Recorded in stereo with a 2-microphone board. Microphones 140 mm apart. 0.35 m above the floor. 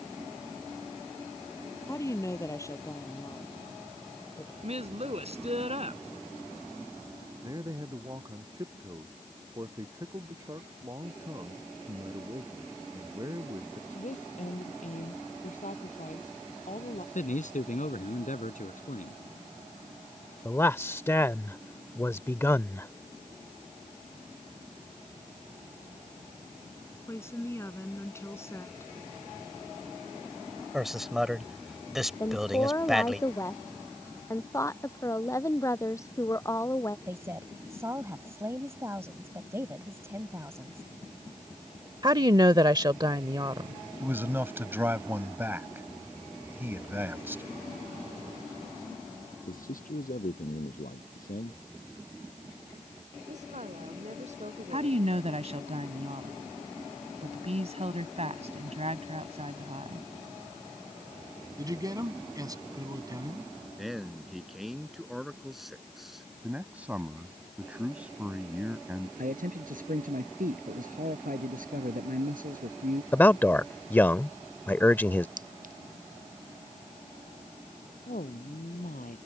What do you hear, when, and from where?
1.9 s a woman speaking: 20° left (ahead or behind)
4.6 s a woman speaking: 50° right (ahead or behind)
7.4 s a man speaking: 25° right (ahead or behind)
13.9 s a woman speaking: 65° left (ahead or behind)
17.1 s a man speaking: 65° left (ahead or behind)
20.4 s a man speaking: 20° left (ahead or behind)
27.1 s a woman speaking: 20° left (ahead or behind)
30.7 s a man speaking: 5° right (ahead or behind)
32.2 s a woman speaking: 20° left (ahead or behind)
37.1 s a woman speaking: 20° right (ahead or behind)
42.0 s a woman speaking: 30° right (ahead or behind)
44.0 s a man speaking: 15° right (ahead or behind)
49.5 s a man speaking: 80° left
53.3 s a woman speaking: 55° right (ahead or behind)
54.7 s a woman speaking: 50° right (ahead or behind)
61.6 s a man speaking: 25° right (ahead or behind)
63.8 s a man speaking: centre (ahead or behind)
66.4 s a man speaking: 10° right (ahead or behind)
69.2 s a man speaking: 80° right
73.1 s a man speaking: 15° left (ahead or behind)
75.4 s a clink: 75° right (ahead or behind)
78.1 s a woman speaking: 75° left (ahead or behind)